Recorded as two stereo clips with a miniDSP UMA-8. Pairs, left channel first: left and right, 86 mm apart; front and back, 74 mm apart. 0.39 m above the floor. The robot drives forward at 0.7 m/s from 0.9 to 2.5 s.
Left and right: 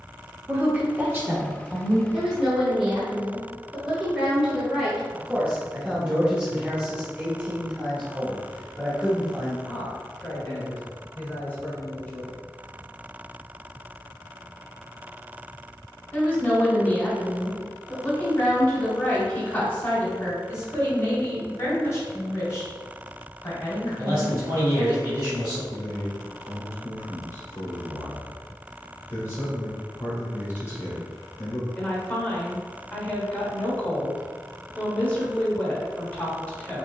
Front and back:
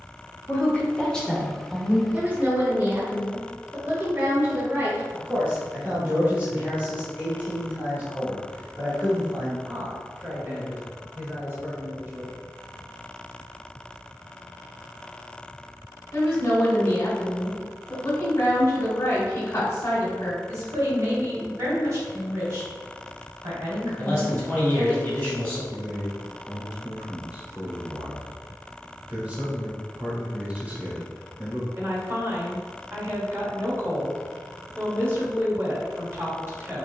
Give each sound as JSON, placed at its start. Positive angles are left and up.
{"t": 0.5, "sound": "a woman speaking", "azimuth_deg": -50, "distance_m": 1.0}
{"t": 2.1, "sound": "a woman speaking", "azimuth_deg": -155, "distance_m": 0.9}
{"t": 5.1, "sound": "a man speaking", "azimuth_deg": -140, "distance_m": 1.3}
{"t": 9.7, "sound": "a man speaking", "azimuth_deg": 150, "distance_m": 1.2}
{"t": 16.1, "sound": "a woman speaking", "azimuth_deg": 35, "distance_m": 1.5}
{"t": 20.5, "sound": "a woman speaking", "azimuth_deg": 145, "distance_m": 1.9}
{"t": 24.0, "sound": "a man speaking", "azimuth_deg": -50, "distance_m": 1.8}
{"t": 25.7, "sound": "a man speaking", "azimuth_deg": 125, "distance_m": 1.2}
{"t": 31.8, "sound": "a woman speaking", "azimuth_deg": 155, "distance_m": 1.0}